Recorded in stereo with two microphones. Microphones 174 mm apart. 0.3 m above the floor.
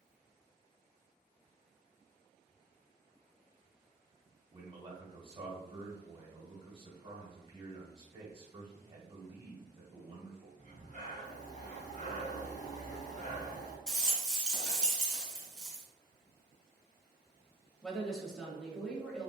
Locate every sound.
4.5 s a man speaking: 30° right (ahead or behind), 1.2 m
10.6 s breathing: 45° left (ahead or behind), 1.2 m
13.9 s a rattle: 5° right (ahead or behind), 1.7 m
17.8 s a woman speaking: centre (ahead or behind), 1.1 m